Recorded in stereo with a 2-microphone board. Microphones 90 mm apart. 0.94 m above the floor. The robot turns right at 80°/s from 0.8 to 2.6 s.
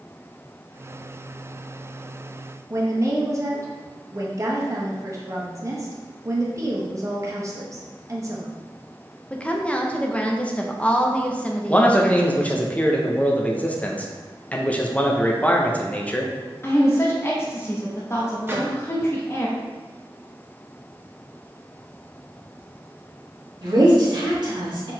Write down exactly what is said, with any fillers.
When the May was out, when Guy found the first robin's nest, when the field was all cowslips, and so on. We come now to the grandest of all the Yosemite One of the things which has appeared in the world of existence, and which is one of the requirements of nature. I am in such ecstasies at the thoughts of a little country air. He raised his hat to us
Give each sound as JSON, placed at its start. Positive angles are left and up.
{"t": 2.7, "sound": "a woman speaking", "side_deg": -35, "distance_m": 1.0}
{"t": 9.3, "sound": "a woman speaking", "side_deg": 15, "distance_m": 0.6}
{"t": 11.7, "sound": "a man speaking", "side_deg": 15, "distance_m": 0.6}
{"t": 16.6, "sound": "a woman speaking", "side_deg": 25, "distance_m": 0.8}
{"t": 18.5, "sound": "a microwave", "side_deg": -25, "distance_m": 0.8}
{"t": 23.6, "sound": "a woman speaking", "side_deg": -55, "distance_m": 1.9}